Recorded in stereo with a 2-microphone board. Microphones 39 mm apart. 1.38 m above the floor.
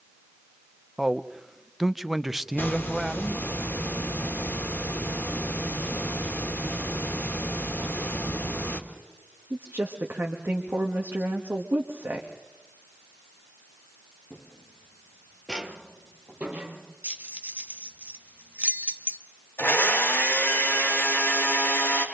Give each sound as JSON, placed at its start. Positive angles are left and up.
{"t": 1.0, "sound": "a man speaking", "side_deg": -5, "distance_m": 0.7}
{"t": 2.6, "sound": "a hiss", "side_deg": 60, "distance_m": 1.7}
{"t": 9.5, "sound": "a woman speaking", "side_deg": -60, "distance_m": 1.6}
{"t": 14.3, "sound": "footsteps", "side_deg": 35, "distance_m": 1.8}
{"t": 17.0, "sound": "keys jangling", "side_deg": -35, "distance_m": 1.1}
{"t": 19.6, "sound": "a blender", "side_deg": 65, "distance_m": 3.0}